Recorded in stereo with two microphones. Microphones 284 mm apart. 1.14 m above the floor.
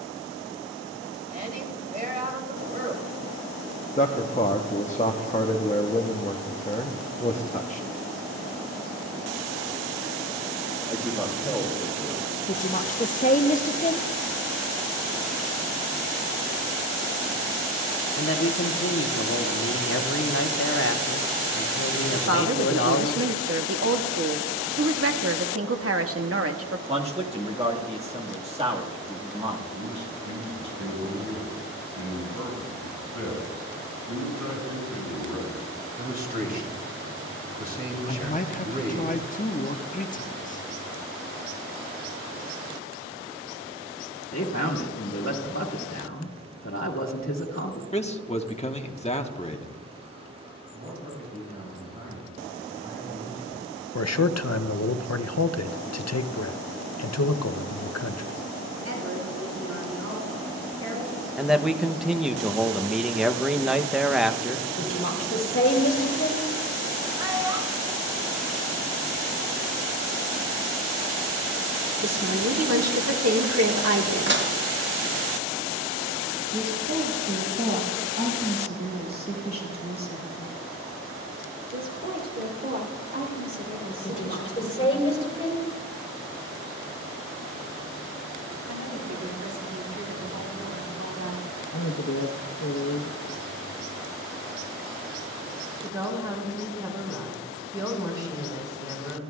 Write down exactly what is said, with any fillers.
Anywhere out of the world. Doctor Clark, who was soft-hearted where women were concerned, was touched. I do not tell you. Pretty much the same, Mister Finch. And that he continued to hold a meeting every night thereafter, until he had father was the English minister of the old school, who was rector of the Tinkle Parish in Norwich for... Von Schlichten regarded the assemblage sourly through his mind. This pleased him over, and in perfect failure, proved that his incorrect illustration, the same I might have to try two or three times. They found it when they let the buckets down, but I wasn't his accomplice. Chris was becoming exasperated. For a short time, the little party halted to take breath and to look over the new country. And that we continued to hold a meeting every night thereafter. Pretty much the same, Mister Finch. This morning he lunched at the same crib I did. His forceful thought I consider as sufficiently settled. His forceful thought I consider as sufficiently the same, Mister Finch. I know the figure presently appeared at the hall door and called out, Elizabeth, please. The bell hung to the cover rise. The old Marchioness never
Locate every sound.
1.3 s a woman speaking: 30° right (ahead or behind), 3 m
4.0 s a man speaking: 25° left (ahead or behind), 0.8 m
10.9 s a man speaking: centre (ahead or behind), 1.7 m
12.5 s a woman speaking: 25° left (ahead or behind), 0.7 m
18.2 s a man speaking: 50° left (ahead or behind), 0.9 m
22.1 s a woman speaking: 55° right (ahead or behind), 0.8 m
26.9 s a man speaking: 20° right (ahead or behind), 1.7 m
29.6 s a man speaking: 85° right, 6.5 m
36.0 s a man speaking: 30° right (ahead or behind), 2.5 m
38.1 s a man speaking: 30° left (ahead or behind), 0.7 m
44.3 s a man speaking: 50° left (ahead or behind), 1.7 m
47.9 s a man speaking: 20° left (ahead or behind), 1.1 m
50.7 s a man speaking: 30° right (ahead or behind), 6 m
54.0 s a man speaking: 65° left (ahead or behind), 0.6 m
58.9 s a woman speaking: 60° right (ahead or behind), 5.5 m
61.4 s a man speaking: centre (ahead or behind), 0.7 m
64.8 s a woman speaking: 45° left (ahead or behind), 2 m
67.2 s a child speaking: 15° right (ahead or behind), 3 m
72.0 s a woman speaking: 60° right (ahead or behind), 1.5 m
74.3 s dishes clattering: 40° right (ahead or behind), 0.9 m
76.5 s a woman speaking: 35° right (ahead or behind), 2 m
81.7 s a woman speaking: 30° right (ahead or behind), 3.5 m
84.0 s a woman speaking: 20° left (ahead or behind), 4 m
88.7 s a woman speaking: 65° right (ahead or behind), 3.5 m
91.7 s a man speaking: 75° left (ahead or behind), 1.0 m
95.8 s a woman speaking: 15° right (ahead or behind), 4.5 m